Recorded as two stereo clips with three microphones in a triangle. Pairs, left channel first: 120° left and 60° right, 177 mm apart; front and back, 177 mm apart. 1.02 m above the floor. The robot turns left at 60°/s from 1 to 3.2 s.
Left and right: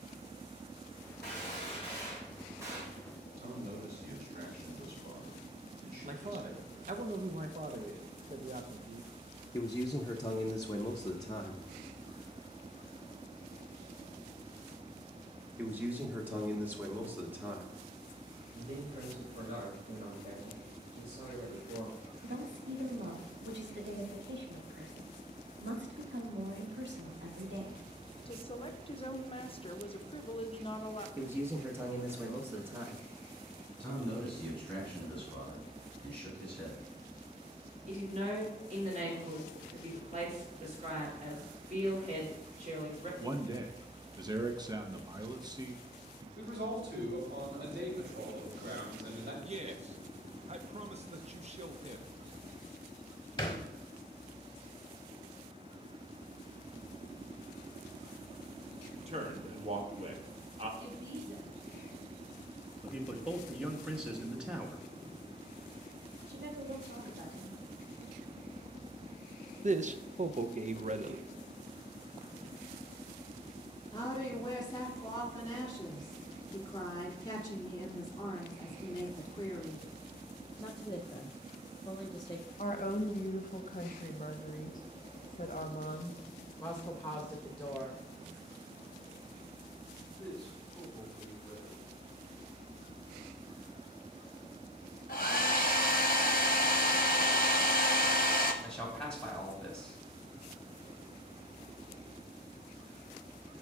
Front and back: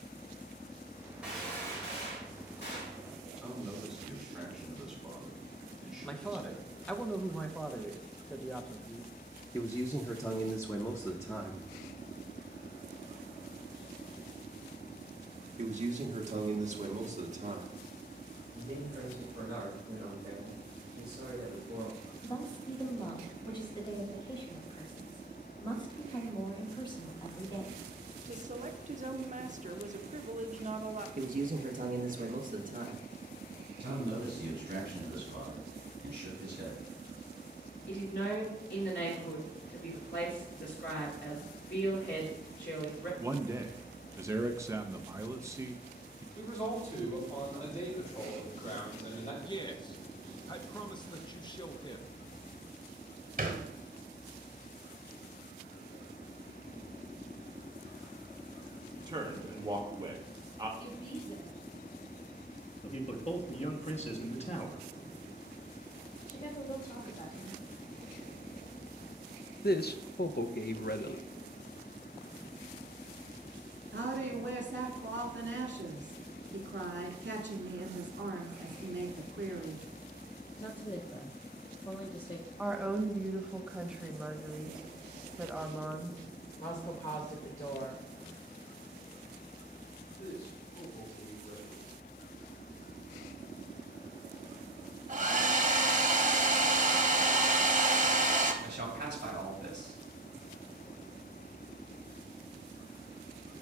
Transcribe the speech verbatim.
I don't notice the abstraction of this father. My father. I wonder who my father is. Said the opposite. He was using her tongue in this way most of the time. He was using her tongue in this way most of the time. Being present for an hour went on that day. He saw her at the door. Thus, even love, which is the dignification of persons, must become more impersonal every day. To select his own master was a privilege not allowed. He was using her tongue in this way most of the time. Tom noticed the abstraction of his father and shook his head. It is known in the neighborhood to be the place described as Fieldhead Cheryl's refuge. One day, as Eric sat in the pilot's seat, we resolved to upon a day patrol of the grounds and that yes, I promise that you shall hit. Turned and walked away. Ah. He put both the young princes in the tower. She never will talk about him. This Popo gave readily. How do you wear sackcloth and ashes? He cried, catching me in his arms as he made the query. Not to knit them, only to say, our own beautiful country, Marguerite, said Armand. Roscoe paused at the door. This Popo gave readily. I shall pass by all this.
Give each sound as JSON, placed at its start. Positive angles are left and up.
{"t": 1.2, "sound": "a gunshot", "azimuth_deg": 100, "distance_m": 3.0}
{"t": 3.4, "sound": "a man speaking", "azimuth_deg": -95, "distance_m": 2.5}
{"t": 6.0, "sound": "a man speaking", "azimuth_deg": -85, "distance_m": 0.9}
{"t": 9.5, "sound": "a man speaking", "azimuth_deg": 60, "distance_m": 0.6}
{"t": 15.6, "sound": "a man speaking", "azimuth_deg": -140, "distance_m": 1.3}
{"t": 18.5, "sound": "a man speaking", "azimuth_deg": -115, "distance_m": 3.5}
{"t": 22.2, "sound": "a woman speaking", "azimuth_deg": -65, "distance_m": 1.7}
{"t": 28.2, "sound": "a woman speaking", "azimuth_deg": 165, "distance_m": 0.7}
{"t": 31.2, "sound": "a man speaking", "azimuth_deg": -135, "distance_m": 1.0}
{"t": 33.8, "sound": "a man speaking", "azimuth_deg": -160, "distance_m": 3.0}
{"t": 37.9, "sound": "a woman speaking", "azimuth_deg": -10, "distance_m": 3.0}
{"t": 43.2, "sound": "a man speaking", "azimuth_deg": -110, "distance_m": 0.6}
{"t": 46.4, "sound": "a man speaking", "azimuth_deg": -50, "distance_m": 3.0}
{"t": 49.4, "sound": "a man speaking", "azimuth_deg": -50, "distance_m": 0.7}
{"t": 53.4, "sound": "a thud", "azimuth_deg": 175, "distance_m": 1.2}
{"t": 59.0, "sound": "a man speaking", "azimuth_deg": -110, "distance_m": 1.5}
{"t": 60.8, "sound": "a woman speaking", "azimuth_deg": -55, "distance_m": 2.5}
{"t": 62.8, "sound": "a man speaking", "azimuth_deg": 25, "distance_m": 0.8}
{"t": 66.3, "sound": "a woman speaking", "azimuth_deg": -35, "distance_m": 2.0}
{"t": 69.6, "sound": "a man speaking", "azimuth_deg": -15, "distance_m": 0.5}
{"t": 73.9, "sound": "a woman speaking", "azimuth_deg": -170, "distance_m": 2.0}
{"t": 80.6, "sound": "a woman speaking", "azimuth_deg": 55, "distance_m": 0.6}
{"t": 82.6, "sound": "a woman speaking", "azimuth_deg": 95, "distance_m": 0.8}
{"t": 86.6, "sound": "a woman speaking", "azimuth_deg": 45, "distance_m": 1.1}
{"t": 90.2, "sound": "a man speaking", "azimuth_deg": 40, "distance_m": 2.0}
{"t": 95.1, "sound": "a hair dryer", "azimuth_deg": 145, "distance_m": 0.8}
{"t": 98.6, "sound": "a man speaking", "azimuth_deg": -155, "distance_m": 3.0}